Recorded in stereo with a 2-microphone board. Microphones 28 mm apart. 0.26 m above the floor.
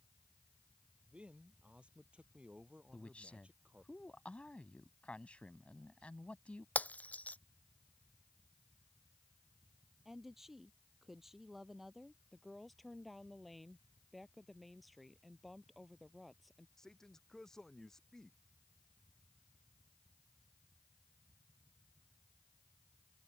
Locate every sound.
1.1 s a man speaking: 45° right (ahead or behind)
2.9 s a man speaking: 50° left (ahead or behind)
6.8 s breaking glass: 75° left (ahead or behind)
10.1 s a woman speaking: 10° right (ahead or behind)
12.3 s a woman speaking: centre (ahead or behind)
16.8 s a man speaking: 15° left (ahead or behind)